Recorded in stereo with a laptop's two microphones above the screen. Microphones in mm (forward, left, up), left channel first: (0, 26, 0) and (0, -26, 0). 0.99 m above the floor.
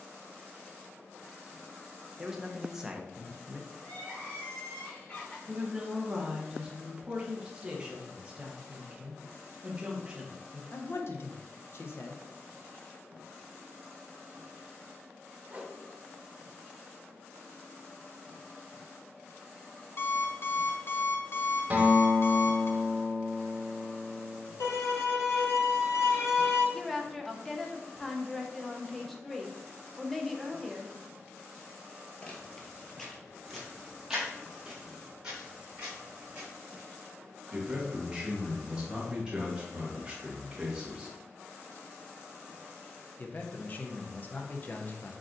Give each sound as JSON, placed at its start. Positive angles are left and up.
{"t": 2.2, "sound": "a man speaking", "side_deg": -10, "distance_m": 0.5}
{"t": 3.8, "sound": "crying", "side_deg": 35, "distance_m": 2.0}
{"t": 5.5, "sound": "a woman speaking", "side_deg": -20, "distance_m": 0.8}
{"t": 10.7, "sound": "a man speaking", "side_deg": 55, "distance_m": 0.7}
{"t": 15.5, "sound": "a whoosh", "side_deg": -25, "distance_m": 0.9}
{"t": 20.0, "sound": "an alarm clock", "side_deg": 50, "distance_m": 0.7}
{"t": 21.7, "sound": "a guitar", "side_deg": -35, "distance_m": 0.8}
{"t": 24.6, "sound": "a violin", "side_deg": 75, "distance_m": 2.0}
{"t": 26.7, "sound": "a woman speaking", "side_deg": 5, "distance_m": 0.5}
{"t": 32.2, "sound": "footsteps", "side_deg": 20, "distance_m": 1.0}
{"t": 37.5, "sound": "a man speaking", "side_deg": -20, "distance_m": 1.2}
{"t": 43.2, "sound": "a man speaking", "side_deg": 35, "distance_m": 0.5}